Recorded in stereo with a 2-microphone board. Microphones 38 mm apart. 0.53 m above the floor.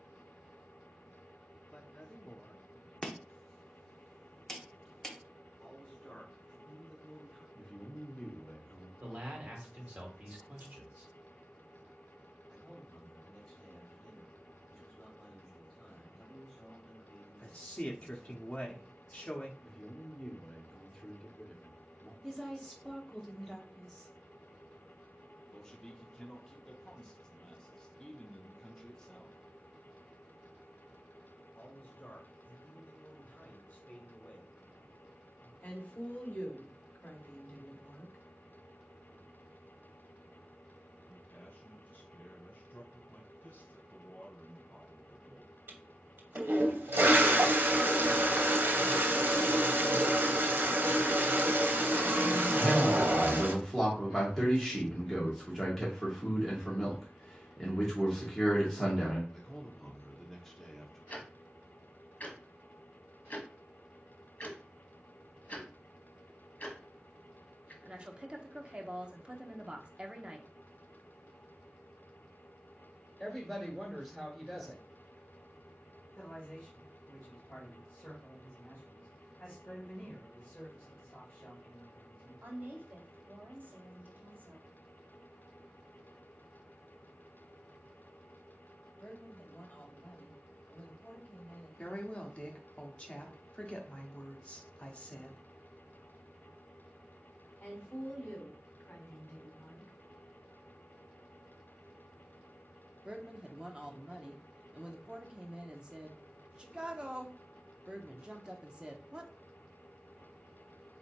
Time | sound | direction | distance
1.7 | a man speaking | 40° left (ahead or behind) | 0.9 m
3.0 | chopping | 15° left (ahead or behind) | 0.9 m
5.6 | a man speaking | 15° left (ahead or behind) | 3 m
7.5 | a man speaking | 20° left (ahead or behind) | 1.3 m
9.0 | a man speaking | 50° right (ahead or behind) | 1.8 m
12.5 | a man speaking | 20° left (ahead or behind) | 3 m
17.4 | a man speaking | 35° left (ahead or behind) | 0.9 m
19.6 | a man speaking | 20° left (ahead or behind) | 1.1 m
22.2 | a woman speaking | 5° left (ahead or behind) | 1.3 m
25.4 | a man speaking | 20° left (ahead or behind) | 0.7 m
31.6 | a man speaking | 50° left (ahead or behind) | 1.2 m
35.6 | a woman speaking | 40° left (ahead or behind) | 1.9 m
41.1 | a man speaking | 55° left (ahead or behind) | 2 m
45.7 | a toilet flushing | 70° right (ahead or behind) | 0.7 m
52.5 | a man speaking | 10° left (ahead or behind) | 1.4 m
59.3 | a man speaking | 10° left (ahead or behind) | 1.1 m
61.1 | ticking | 45° left (ahead or behind) | 1.1 m
67.8 | a woman speaking | 25° right (ahead or behind) | 0.7 m
73.2 | a woman speaking | 10° right (ahead or behind) | 1.4 m
76.2 | a man speaking | 40° left (ahead or behind) | 2.5 m
82.4 | a woman speaking | 65° right (ahead or behind) | 1.5 m
89.0 | a woman speaking | 35° left (ahead or behind) | 2.0 m
91.8 | a woman speaking | 35° left (ahead or behind) | 1.1 m
97.6 | a woman speaking | 50° left (ahead or behind) | 2.5 m
103.0 | a woman speaking | 25° right (ahead or behind) | 0.8 m